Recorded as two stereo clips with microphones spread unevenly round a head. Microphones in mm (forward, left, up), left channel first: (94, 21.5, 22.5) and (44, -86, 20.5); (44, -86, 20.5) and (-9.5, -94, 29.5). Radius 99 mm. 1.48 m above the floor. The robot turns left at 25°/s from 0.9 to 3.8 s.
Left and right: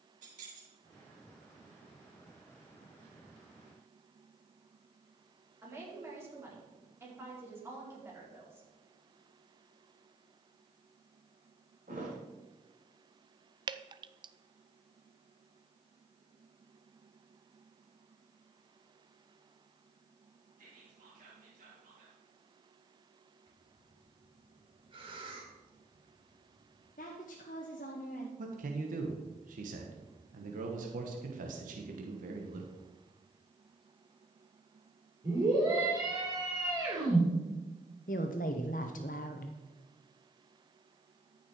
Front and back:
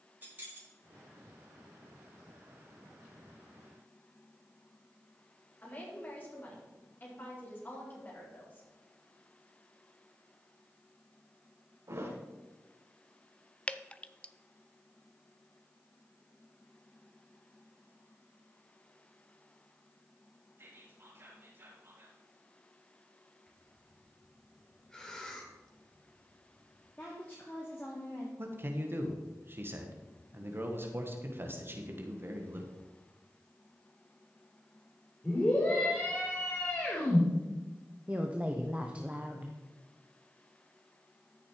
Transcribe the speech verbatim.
A man who marries for money and finds it is all Confederate bills. That which causes honor and What can you do? She said, and the girl was forced to confess that she could do very little. The old lady laughed aloud.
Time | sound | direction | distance
0.2 | keys jangling | 115° right | 4.5 m
5.6 | a woman speaking | 45° right | 5 m
11.9 | a thud | 155° right | 2.5 m
13.7 | dripping | 60° right | 0.7 m
20.6 | whispering | 140° right | 3.5 m
23.5 | breathing | 70° right | 2.5 m
27.0 | a woman speaking | 95° left | 1.0 m
28.4 | a man speaking | 125° right | 1.4 m
35.2 | a scream | 55° right | 5 m
38.1 | a woman speaking | 105° left | 0.9 m